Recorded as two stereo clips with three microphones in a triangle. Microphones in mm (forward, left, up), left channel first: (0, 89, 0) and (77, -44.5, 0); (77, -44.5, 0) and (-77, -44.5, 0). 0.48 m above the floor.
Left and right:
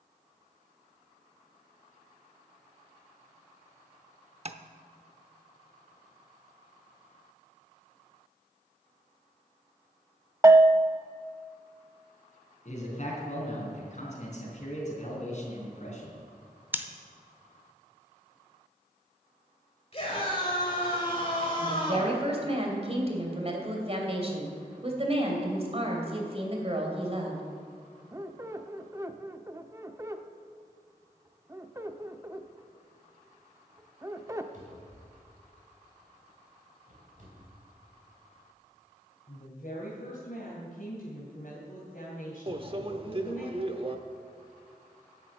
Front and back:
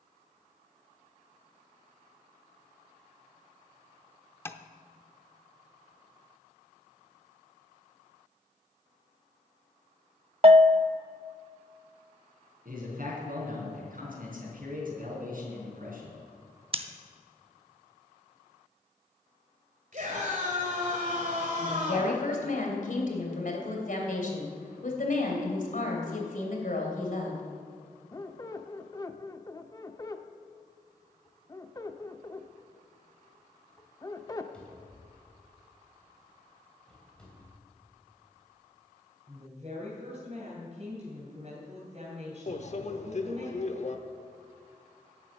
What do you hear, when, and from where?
4.5 s tapping: 65° right, 0.7 m
10.4 s a bell: 130° right, 0.6 m
12.7 s a man speaking: 160° left, 4 m
16.7 s scissors: 135° right, 0.7 m
19.9 s a scream: 160° left, 2 m
21.6 s a woman speaking: 15° right, 2.5 m
28.1 s a squeak: 20° right, 0.7 m
34.5 s a cupboard door: 85° right, 3 m
39.3 s a woman speaking: 140° left, 2.5 m
42.5 s a microwave: 15° right, 0.9 m